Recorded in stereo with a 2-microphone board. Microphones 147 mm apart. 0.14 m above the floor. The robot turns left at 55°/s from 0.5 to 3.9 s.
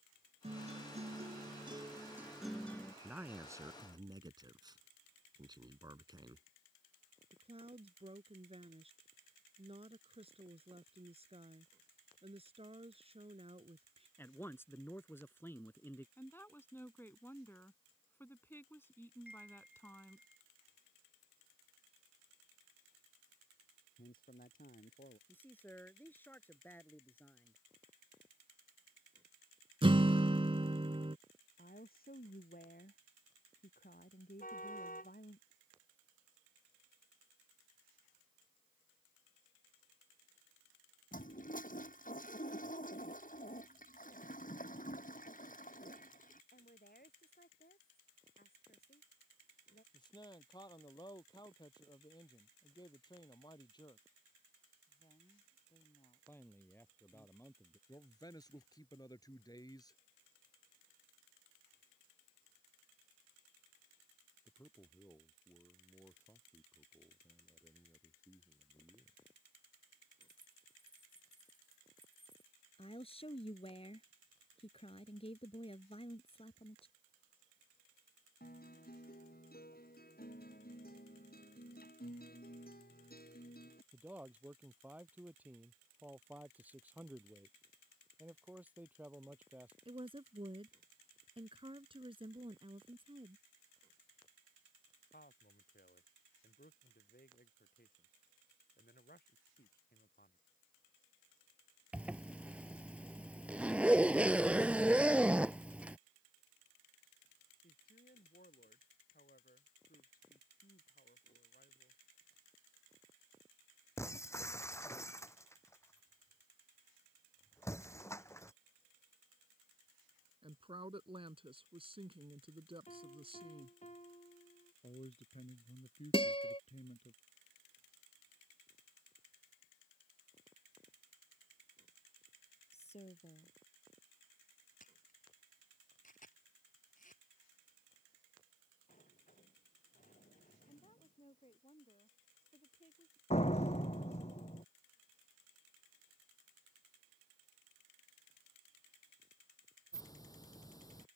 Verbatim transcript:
And I answer in the negative, continued Barbicane. The clouds broke and vanished. Not a crystal was left in the sky, and the stars shone out with... At once the north was aflame with indic... And that was no great wonder, for the pig was eaten by that time. Hence from that time forward. You see, sir, these sharks are badly designed. I'll show you where, he cried and gave the boy a violent... And were theirs just like this? Asked Percy. The snag caught on the low cowcatcher of the engine and gave the train a mighty jerk. Then they met. Finally, after about a month of... Your Venice will keep another two days. The purple hills were more softly purple than at any other season of the year. I'll show you where, he cried and gave the boy a violent slap on the cheek. The dogs, working five to a team, haul five to six hundred weight, and of course they travel much faster. It was of wood and carved to resemble an elephant's head. Paused momentarily and burst into vague exhortation, and then a rush of sheep came upon it. The Syrian warlord, however, proved to be too powerful a rival. And proud Atlantis was sinking into the depths of the sea. Always depending on the future for the attainment of... Servo. And that was no great wonder, for the pig was...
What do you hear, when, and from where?
0.4 s a guitar: 70° right; by 2.9 s 155° left
3.0 s a man speaking: 15° right; by 6.5 s 60° right
7.3 s a woman speaking: 40° right (ahead or behind)
14.2 s a man speaking: 15° left (ahead or behind)
16.2 s a woman speaking: 15° left (ahead or behind)
19.2 s a chime: 80° left
24.0 s a man speaking: 70° left (ahead or behind)
25.3 s a man speaking: 15° left (ahead or behind)
29.8 s a guitar: 35° right (ahead or behind)
31.6 s a woman speaking: 80° left
34.4 s a car horn: 65° left (ahead or behind)
41.1 s a toilet flushing: 60° left (ahead or behind)
46.5 s a woman speaking: 80° left
49.9 s a man speaking: 30° left (ahead or behind)
54.9 s a woman speaking: 35° left (ahead or behind)
56.3 s a man speaking: 15° left (ahead or behind)
57.9 s a man speaking: 25° left (ahead or behind)
64.5 s a man speaking: 20° left (ahead or behind)
70.2 s keys jangling: 35° left (ahead or behind)
72.8 s a woman speaking: 40° left (ahead or behind)
78.4 s a guitar: 80° left
83.9 s a man speaking: 10° right (ahead or behind)
89.8 s a woman speaking: 35° right (ahead or behind)
95.1 s a man speaking: 85° left
101.9 s a zipper: 10° right (ahead or behind)
107.6 s a woman speaking: 80° left
114.0 s breaking glass: 20° left (ahead or behind)
120.4 s a woman speaking: 35° right (ahead or behind)
122.9 s a piano: 50° left (ahead or behind)
124.8 s a man speaking: 45° left (ahead or behind)
126.1 s a guitar: 35° left (ahead or behind)
132.7 s a woman speaking: 45° left (ahead or behind)
134.8 s a camera shutter: 60° left (ahead or behind)
138.9 s a sliding door: 60° left (ahead or behind)
140.7 s a woman speaking: 40° left (ahead or behind)
143.3 s a door slam: 45° left (ahead or behind)
149.9 s a hiss: 25° left (ahead or behind)